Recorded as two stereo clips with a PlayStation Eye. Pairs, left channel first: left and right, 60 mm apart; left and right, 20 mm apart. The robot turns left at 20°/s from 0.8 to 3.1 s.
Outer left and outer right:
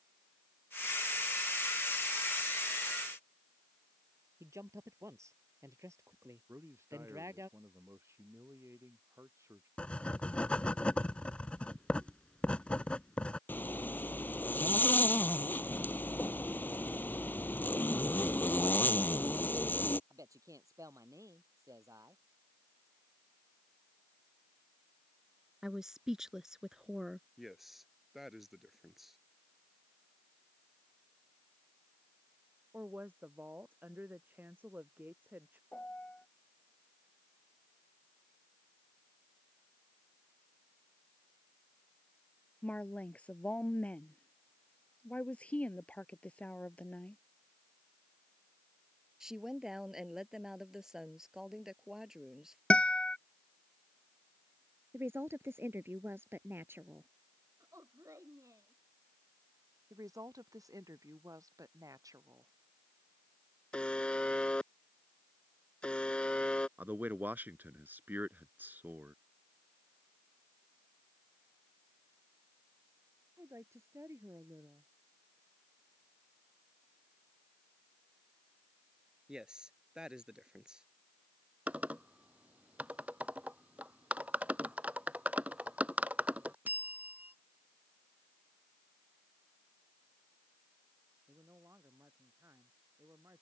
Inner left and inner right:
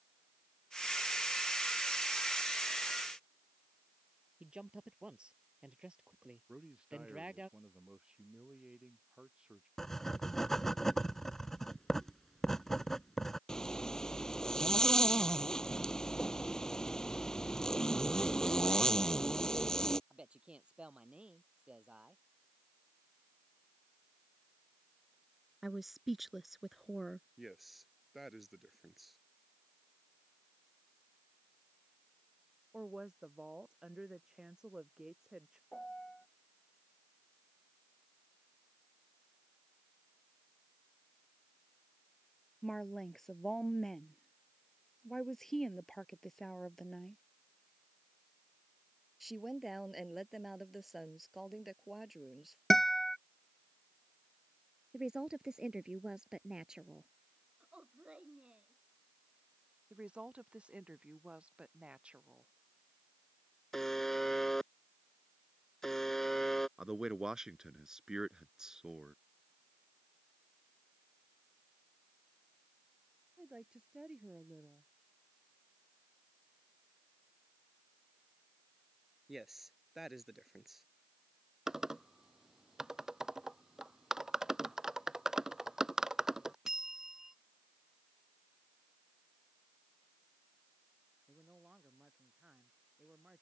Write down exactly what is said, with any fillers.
He jumped up at once and dressed quickly, Brody's then dragged out one of the most humiliating, heart-searching... I bet you can't spell my name, says I. I was speechless with horror. Yes, that is the difference. Or was the vault under the chancel of Gateshead? Marlanx of all men! Why was he in the park at this hour of the night? She went down and let them out of the sun, scalding the quadroons. The result of this interview was but natural. Oh, goodness. The result of this interview was but natural. On the way to Washington, his spirit had soared. I'd like to study her a little. Yes, that is the difference. They were no longer marking time. They were marching.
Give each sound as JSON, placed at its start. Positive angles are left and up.
{"t": 4.4, "sound": "a man speaking", "side_deg": -55}
{"t": 6.5, "sound": "a man speaking", "side_deg": -50}
{"t": 9.8, "sound": "writing", "side_deg": 20}
{"t": 13.5, "sound": "a zipper", "side_deg": 30}
{"t": 20.1, "sound": "a man speaking", "side_deg": -70}
{"t": 25.6, "sound": "a woman speaking", "side_deg": -10}
{"t": 27.4, "sound": "a man speaking", "side_deg": -5}
{"t": 32.7, "sound": "a woman speaking", "side_deg": -30}
{"t": 35.7, "sound": "a piano", "side_deg": 20}
{"t": 42.6, "sound": "a woman speaking", "side_deg": 25}
{"t": 49.2, "sound": "a woman speaking", "side_deg": -10}
{"t": 52.7, "sound": "a guitar", "side_deg": 20}
{"t": 54.9, "sound": "a woman speaking", "side_deg": -40}
{"t": 57.6, "sound": "a woman speaking", "side_deg": -60}
{"t": 59.9, "sound": "a woman speaking", "side_deg": -75}
{"t": 63.7, "sound": "a buzzer", "side_deg": 15}
{"t": 66.8, "sound": "a man speaking", "side_deg": -35}
{"t": 73.4, "sound": "a woman speaking", "side_deg": -50}
{"t": 79.3, "sound": "a man speaking", "side_deg": -15}
{"t": 81.7, "sound": "typing on a keyboard", "side_deg": -25}
{"t": 86.7, "sound": "a bell", "side_deg": -30}
{"t": 91.3, "sound": "a man speaking", "side_deg": -50}